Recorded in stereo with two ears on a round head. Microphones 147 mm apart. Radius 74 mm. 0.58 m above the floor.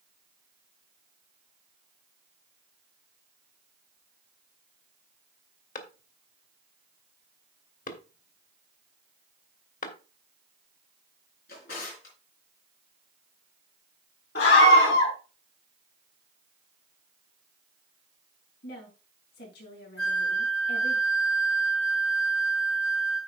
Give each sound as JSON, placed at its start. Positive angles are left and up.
{"t": 5.8, "sound": "a clap", "side_deg": 50, "distance_m": 1.4}
{"t": 11.5, "sound": "a drawer", "side_deg": 65, "distance_m": 3.5}
{"t": 14.3, "sound": "a scream", "side_deg": 80, "distance_m": 6.5}
{"t": 18.6, "sound": "a woman speaking", "side_deg": 75, "distance_m": 5.0}
{"t": 20.0, "sound": "a flute", "side_deg": 65, "distance_m": 2.5}